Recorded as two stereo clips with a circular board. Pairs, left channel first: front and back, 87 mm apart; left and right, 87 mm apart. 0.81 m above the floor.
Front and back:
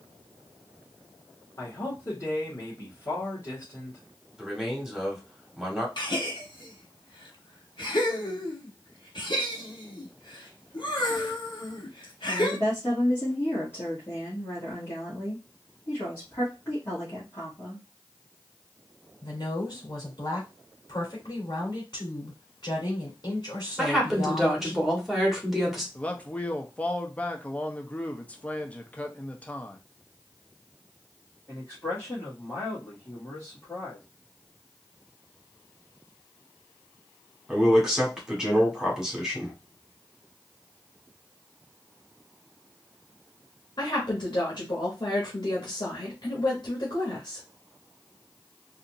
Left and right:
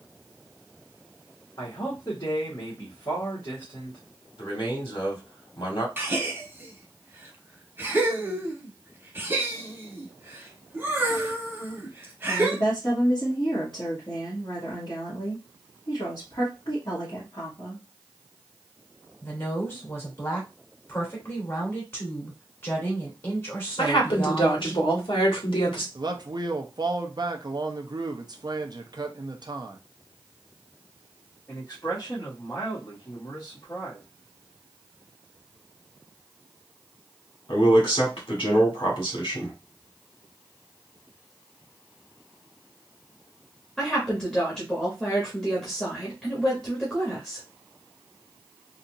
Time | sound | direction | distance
1.6 | a man speaking | 50° left | 1.8 m
4.4 | a man speaking | 95° left | 1.9 m
6.0 | a gasp | 25° right | 1.1 m
12.3 | a woman speaking | 60° left | 2.0 m
19.2 | a woman speaking | 30° left | 2.5 m
23.8 | a woman speaking | 95° left | 1.7 m
25.9 | a man speaking | 70° right | 0.7 m
31.5 | a man speaking | 50° left | 1.8 m
37.5 | a man speaking | 95° left | 2.0 m
43.8 | a woman speaking | 10° left | 1.4 m